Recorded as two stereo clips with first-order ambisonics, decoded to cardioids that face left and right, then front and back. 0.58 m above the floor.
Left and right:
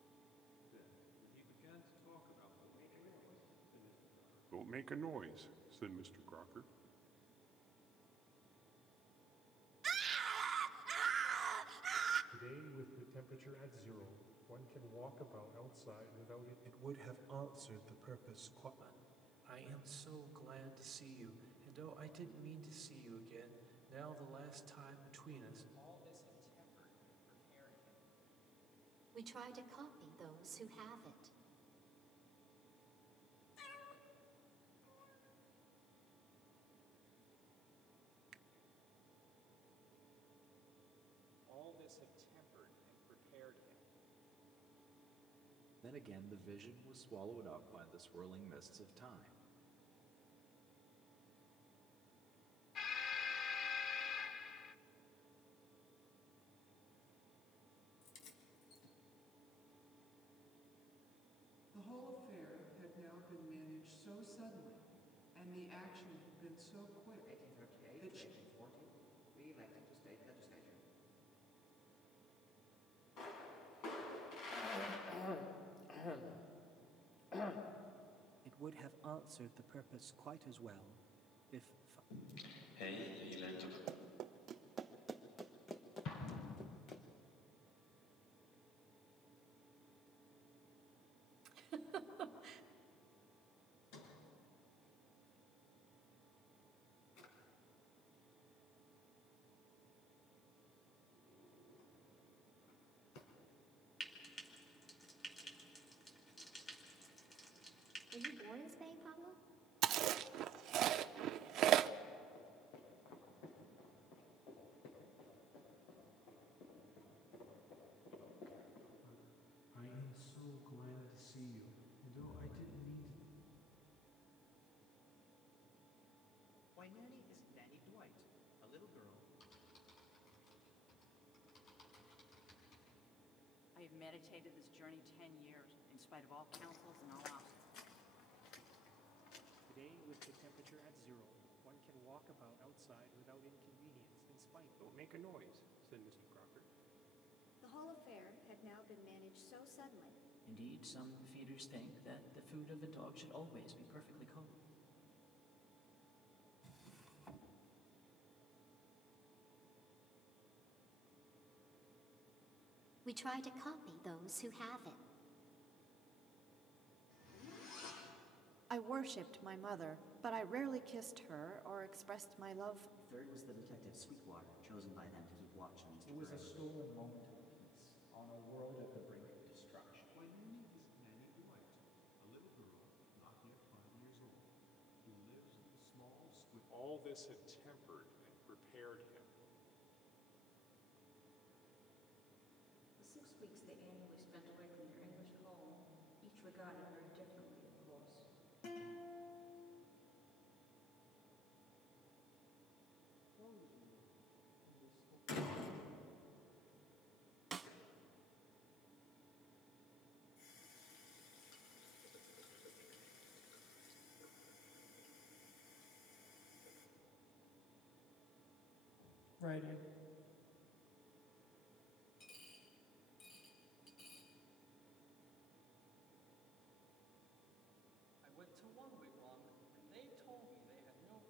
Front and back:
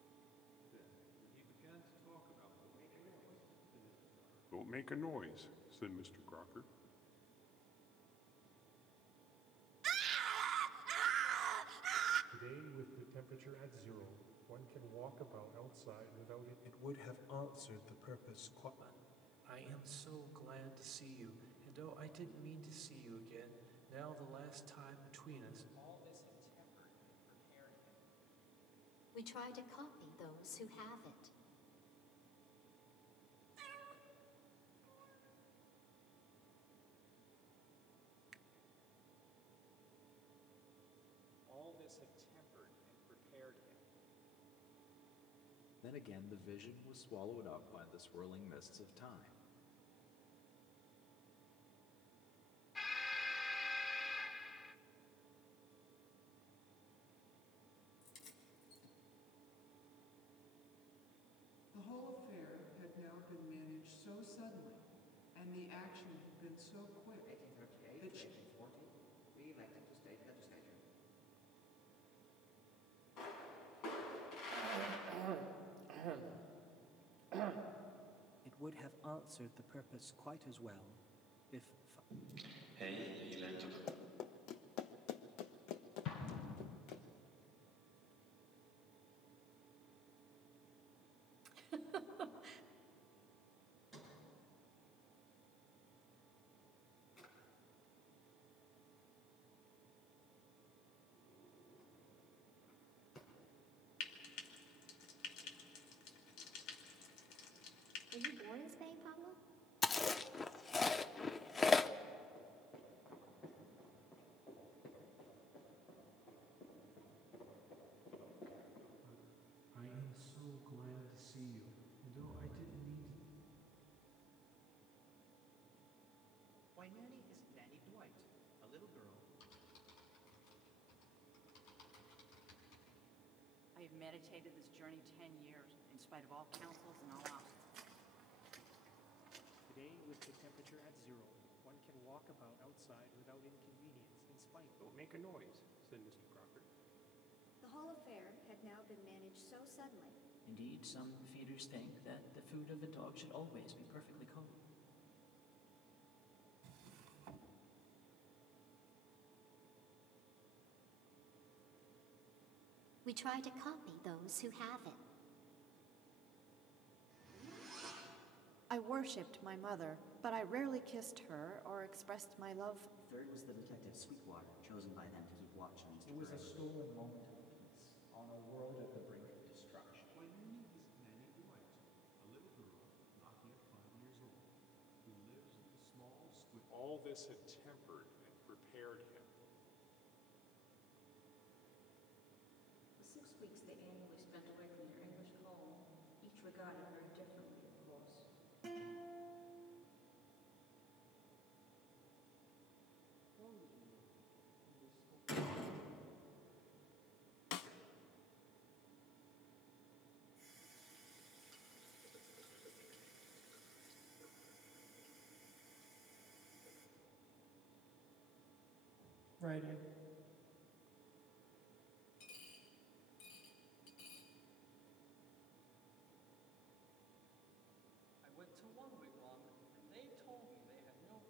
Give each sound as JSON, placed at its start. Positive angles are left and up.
{"t": 0.7, "sound": "a man speaking", "azimuth_deg": 90, "distance_m": 6.5}
{"t": 2.6, "sound": "a man speaking", "azimuth_deg": 100, "distance_m": 8.0}
{"t": 4.5, "sound": "a man speaking", "azimuth_deg": -60, "distance_m": 0.7}
{"t": 9.8, "sound": "a scream", "azimuth_deg": -145, "distance_m": 1.0}
{"t": 12.3, "sound": "a man speaking", "azimuth_deg": 160, "distance_m": 2.0}
{"t": 16.6, "sound": "a man speaking", "azimuth_deg": -25, "distance_m": 1.8}
{"t": 18.8, "sound": "a man speaking", "azimuth_deg": -145, "distance_m": 1.7}
{"t": 25.7, "sound": "a man speaking", "azimuth_deg": 20, "distance_m": 3.5}
{"t": 29.1, "sound": "a woman speaking", "azimuth_deg": -25, "distance_m": 1.7}
{"t": 33.6, "sound": "a cat meowing", "azimuth_deg": 135, "distance_m": 2.5}
{"t": 38.3, "sound": "a finger snap", "azimuth_deg": -125, "distance_m": 0.6}
{"t": 41.5, "sound": "a man speaking", "azimuth_deg": -100, "distance_m": 1.3}
{"t": 45.8, "sound": "a man speaking", "azimuth_deg": -20, "distance_m": 1.0}
{"t": 52.8, "sound": "an alarm", "azimuth_deg": 70, "distance_m": 0.7}
{"t": 58.0, "sound": "keys jangling", "azimuth_deg": 55, "distance_m": 3.0}
{"t": 61.7, "sound": "a woman speaking", "azimuth_deg": 10, "distance_m": 5.0}
{"t": 67.2, "sound": "a man speaking", "azimuth_deg": 35, "distance_m": 8.5}
{"t": 73.2, "sound": "a pop", "azimuth_deg": 50, "distance_m": 5.5}
{"t": 74.5, "sound": "a cough", "azimuth_deg": 150, "distance_m": 1.6}
{"t": 78.5, "sound": "a man speaking", "azimuth_deg": -100, "distance_m": 0.6}
{"t": 82.1, "sound": "singing", "azimuth_deg": 115, "distance_m": 8.0}
{"t": 83.9, "sound": "running footsteps", "azimuth_deg": -55, "distance_m": 1.4}
{"t": 86.0, "sound": "an explosion", "azimuth_deg": 45, "distance_m": 2.5}
{"t": 91.5, "sound": "a giggle", "azimuth_deg": -130, "distance_m": 1.7}
{"t": 93.9, "sound": "a sliding door", "azimuth_deg": 90, "distance_m": 7.0}
{"t": 97.2, "sound": "a drawer", "azimuth_deg": 75, "distance_m": 4.0}
{"t": 104.0, "sound": "frying", "azimuth_deg": 15, "distance_m": 2.5}
{"t": 108.1, "sound": "a woman speaking", "azimuth_deg": -160, "distance_m": 1.7}
{"t": 109.8, "sound": "chewing", "azimuth_deg": -70, "distance_m": 0.6}
{"t": 112.3, "sound": "footsteps", "azimuth_deg": 85, "distance_m": 7.0}
{"t": 119.0, "sound": "a man speaking", "azimuth_deg": 130, "distance_m": 4.5}
{"t": 122.1, "sound": "an explosion", "azimuth_deg": 90, "distance_m": 6.5}
{"t": 126.8, "sound": "a man speaking", "azimuth_deg": 120, "distance_m": 2.5}
{"t": 129.4, "sound": "typing on a keyboard", "azimuth_deg": 35, "distance_m": 6.5}
{"t": 133.8, "sound": "a woman speaking", "azimuth_deg": 135, "distance_m": 1.2}
{"t": 136.5, "sound": "footsteps", "azimuth_deg": 140, "distance_m": 1.0}
{"t": 139.7, "sound": "a man speaking", "azimuth_deg": -50, "distance_m": 1.1}
{"t": 144.8, "sound": "a man speaking", "azimuth_deg": -120, "distance_m": 1.1}
{"t": 147.6, "sound": "a woman speaking", "azimuth_deg": 60, "distance_m": 1.7}
{"t": 150.5, "sound": "a man speaking", "azimuth_deg": 35, "distance_m": 2.5}
{"t": 156.6, "sound": "a drawer", "azimuth_deg": 175, "distance_m": 1.6}
{"t": 163.1, "sound": "a woman speaking", "azimuth_deg": -170, "distance_m": 1.0}
{"t": 167.1, "sound": "a zipper", "azimuth_deg": 110, "distance_m": 7.0}
{"t": 168.7, "sound": "a woman speaking", "azimuth_deg": -145, "distance_m": 0.8}
{"t": 173.0, "sound": "a man speaking", "azimuth_deg": 35, "distance_m": 4.5}
{"t": 176.1, "sound": "a man speaking", "azimuth_deg": 50, "distance_m": 3.0}
{"t": 180.1, "sound": "a man speaking", "azimuth_deg": 125, "distance_m": 7.0}
{"t": 186.7, "sound": "a man speaking", "azimuth_deg": 35, "distance_m": 1.6}
{"t": 193.0, "sound": "a woman speaking", "azimuth_deg": 30, "distance_m": 6.0}
{"t": 198.6, "sound": "a guitar", "azimuth_deg": 110, "distance_m": 6.0}
{"t": 203.4, "sound": "a man speaking", "azimuth_deg": 125, "distance_m": 2.5}
{"t": 205.3, "sound": "a door slam", "azimuth_deg": 70, "distance_m": 5.5}
{"t": 207.5, "sound": "a snare drum", "azimuth_deg": -15, "distance_m": 1.3}
{"t": 210.4, "sound": "a running tap", "azimuth_deg": 95, "distance_m": 5.0}
{"t": 217.0, "sound": "writing", "azimuth_deg": 100, "distance_m": 2.0}
{"t": 222.2, "sound": "a dropped coin", "azimuth_deg": 30, "distance_m": 3.5}
{"t": 228.2, "sound": "a man speaking", "azimuth_deg": -140, "distance_m": 1.9}